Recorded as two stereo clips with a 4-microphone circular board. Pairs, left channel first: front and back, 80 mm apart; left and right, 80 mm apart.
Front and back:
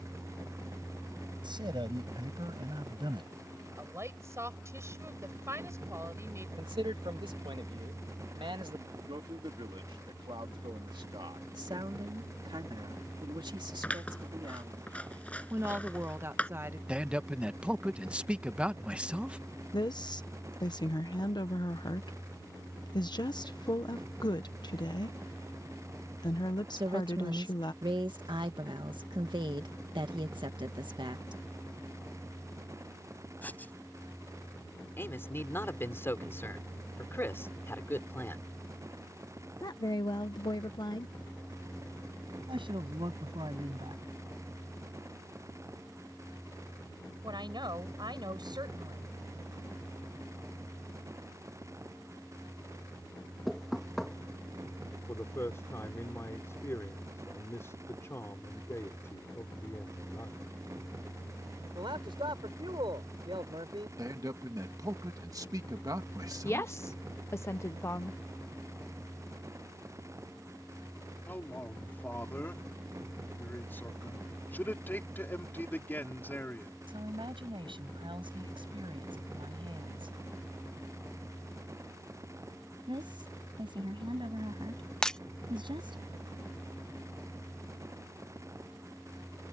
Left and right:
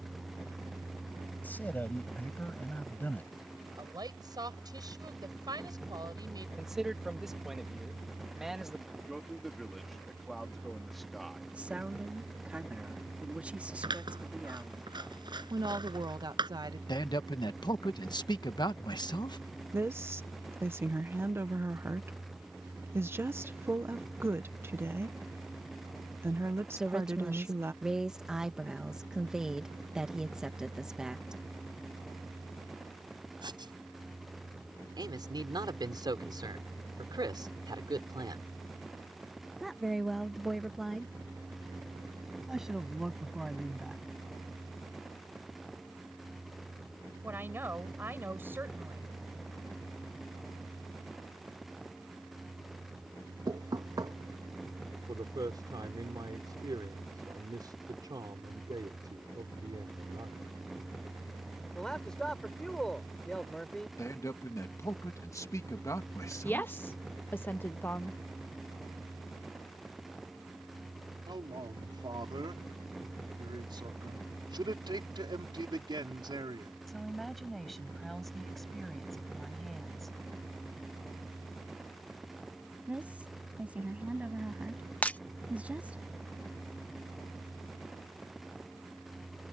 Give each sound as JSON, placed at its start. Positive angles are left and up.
{"t": 1.4, "sound": "a man speaking", "azimuth_deg": 160}
{"t": 3.8, "sound": "a woman speaking", "azimuth_deg": -125}
{"t": 6.6, "sound": "a man speaking", "azimuth_deg": -175}
{"t": 8.9, "sound": "a man speaking", "azimuth_deg": 180}
{"t": 11.5, "sound": "a man speaking", "azimuth_deg": -165}
{"t": 13.8, "sound": "scissors", "azimuth_deg": -75}
{"t": 15.5, "sound": "a woman speaking", "azimuth_deg": -120}
{"t": 16.9, "sound": "a man speaking", "azimuth_deg": 105}
{"t": 19.7, "sound": "a woman speaking", "azimuth_deg": -30}
{"t": 26.7, "sound": "a woman speaking", "azimuth_deg": -170}
{"t": 33.4, "sound": "writing", "azimuth_deg": -70}
{"t": 35.0, "sound": "a man speaking", "azimuth_deg": -60}
{"t": 39.6, "sound": "a woman speaking", "azimuth_deg": 0}
{"t": 42.5, "sound": "a man speaking", "azimuth_deg": -175}
{"t": 47.2, "sound": "a woman speaking", "azimuth_deg": -155}
{"t": 53.5, "sound": "knocking", "azimuth_deg": -90}
{"t": 55.1, "sound": "a man speaking", "azimuth_deg": -55}
{"t": 61.8, "sound": "a man speaking", "azimuth_deg": 175}
{"t": 64.0, "sound": "a man speaking", "azimuth_deg": 140}
{"t": 66.4, "sound": "a woman speaking", "azimuth_deg": 40}
{"t": 71.3, "sound": "a man speaking", "azimuth_deg": -65}
{"t": 76.9, "sound": "a woman speaking", "azimuth_deg": 180}
{"t": 82.9, "sound": "a woman speaking", "azimuth_deg": -165}
{"t": 85.0, "sound": "breaking glass", "azimuth_deg": 65}